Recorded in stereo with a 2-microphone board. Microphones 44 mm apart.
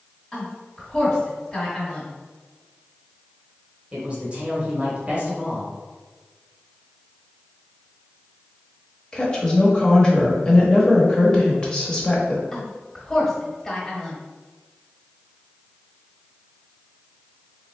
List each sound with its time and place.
0.3 s a woman speaking: 5° left (ahead or behind), 1.5 m
3.9 s a man speaking: 25° right (ahead or behind), 1.6 m
9.1 s a woman speaking: 20° left (ahead or behind), 1.1 m
12.5 s a woman speaking: 10° left (ahead or behind), 1.1 m